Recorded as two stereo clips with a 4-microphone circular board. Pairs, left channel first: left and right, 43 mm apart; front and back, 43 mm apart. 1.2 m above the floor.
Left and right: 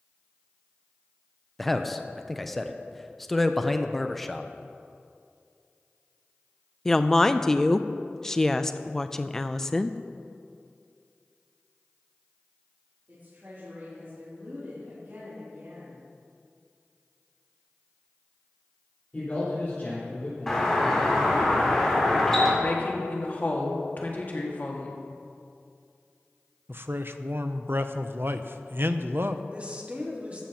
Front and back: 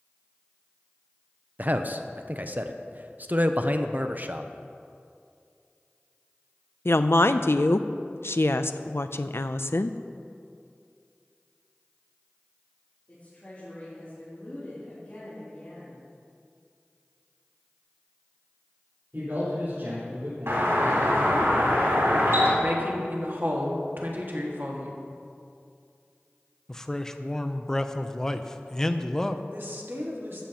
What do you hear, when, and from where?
1.6 s a man speaking: 175° left, 0.7 m
6.8 s a woman speaking: 10° left, 0.6 m
13.1 s a woman speaking: 50° right, 4 m
19.1 s a man speaking: 150° left, 4.5 m
20.5 s a doorbell: 170° left, 4 m
22.6 s a woman speaking: 140° left, 2 m
26.7 s a man speaking: 75° right, 0.7 m
29.5 s a woman speaking: 150° right, 2 m